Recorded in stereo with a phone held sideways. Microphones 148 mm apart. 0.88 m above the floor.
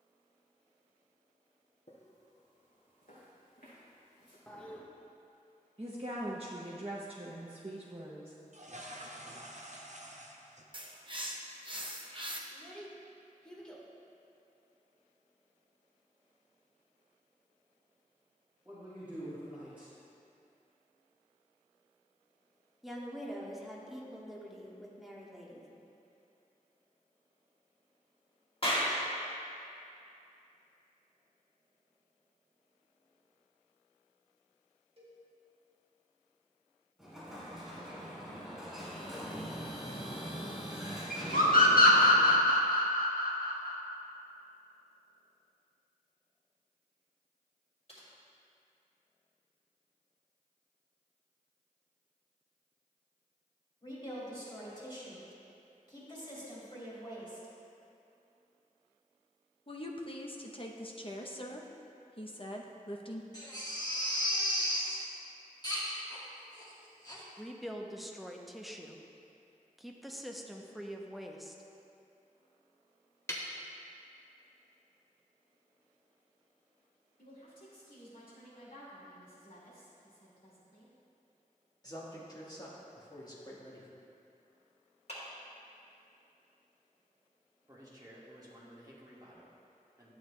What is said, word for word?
His gallantry addressed her in sweet words. Ready? Here we go. What will you do with light? Young widows have equal liberty with married ladies. Rebuild destroyed tissue. Keep the system free of waste. Will you please to take this chair, sir? He said, lifting. Rebuild destroyed tissue. Keep the system free of waste. You will have to excuse my turning my back on you, Missus Levis, he said pleasantly. His optic drifts up before he's quite ready. For his chair, there was one with a hickory bottom.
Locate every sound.
1.9 s footsteps: 45° left (ahead or behind), 1.6 m; by 4.4 s 80° left, 4 m
4.5 s a toilet flushing: 10° left (ahead or behind), 0.7 m
5.8 s a woman speaking: 45° right (ahead or behind), 0.7 m
8.5 s a toilet flushing: 55° right (ahead or behind), 0.6 m
10.7 s a bird: 35° right (ahead or behind), 0.6 m
12.5 s a child speaking: 5° left (ahead or behind), 1.5 m
18.6 s a man speaking: 10° right (ahead or behind), 2 m
22.8 s a woman speaking: centre (ahead or behind), 1.0 m
28.6 s a clap: 40° left (ahead or behind), 1.5 m
35.0 s a cowbell: 40° right (ahead or behind), 1.6 m
37.0 s an explosion: 5° right (ahead or behind), 2 m
41.3 s a scream: 75° left (ahead or behind), 1.5 m
47.9 s typing on a keyboard: 50° left (ahead or behind), 2.5 m
53.8 s a woman speaking: 35° left (ahead or behind), 2.5 m
59.7 s a woman speaking: 40° left (ahead or behind), 0.6 m
63.3 s a baby crying: 30° left (ahead or behind), 1.4 m
67.4 s a woman speaking: centre (ahead or behind), 0.6 m
73.3 s a snare drum: 20° left (ahead or behind), 1.1 m
77.2 s a woman speaking: 85° left, 2.5 m
81.8 s a man speaking: 25° left (ahead or behind), 1.4 m
85.1 s a clap: 50° left (ahead or behind), 2.5 m
87.7 s a man speaking: 25° right (ahead or behind), 1.4 m